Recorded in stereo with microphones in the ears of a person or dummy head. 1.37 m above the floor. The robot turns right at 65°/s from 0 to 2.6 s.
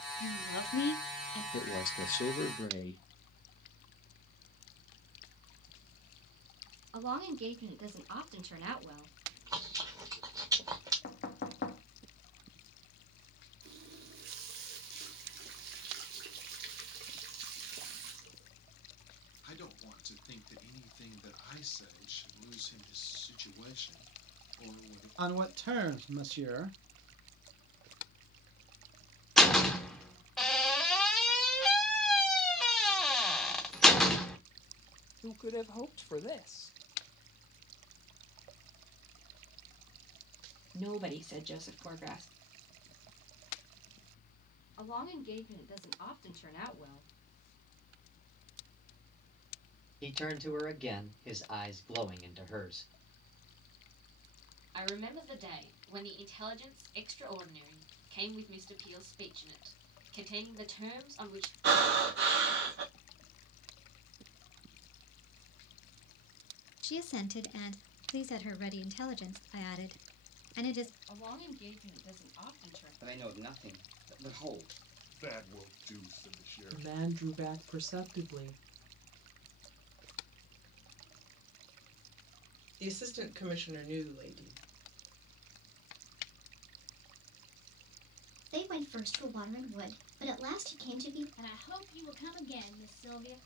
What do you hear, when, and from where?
0.2 s a woman speaking: 75° left, 0.8 m; by 1.4 s 155° left, 0.8 m
1.5 s a man speaking: 75° left, 0.5 m; by 3.0 s 145° left, 0.5 m
6.9 s a woman speaking: 80° right, 1.2 m
9.3 s chewing: 15° right (ahead or behind), 0.9 m
11.0 s knocking: 45° left (ahead or behind), 0.7 m
13.6 s a running tap: 60° right (ahead or behind), 0.8 m
19.4 s a man speaking: 65° left (ahead or behind), 1.7 m
25.2 s a man speaking: 70° right (ahead or behind), 0.6 m
29.4 s a door slam: 5° left (ahead or behind), 0.9 m
35.2 s a woman speaking: 20° left (ahead or behind), 0.5 m
40.7 s a woman speaking: 5° right (ahead or behind), 1.3 m
44.8 s a woman speaking: 60° left (ahead or behind), 1.2 m
50.0 s a man speaking: 5° left (ahead or behind), 1.5 m
54.7 s a woman speaking: 35° right (ahead or behind), 2 m
61.6 s breathing: 60° right (ahead or behind), 1.2 m
66.8 s a woman speaking: 65° left (ahead or behind), 0.6 m
71.1 s a woman speaking: 40° left (ahead or behind), 2.0 m
73.0 s a man speaking: 25° right (ahead or behind), 1.5 m
75.1 s a man speaking: 15° left (ahead or behind), 1.0 m
76.7 s a woman speaking: 85° right, 0.8 m
82.8 s a woman speaking: 40° right (ahead or behind), 2 m
88.5 s a woman speaking: 55° right (ahead or behind), 1.6 m
91.4 s a woman speaking: 55° left (ahead or behind), 2.5 m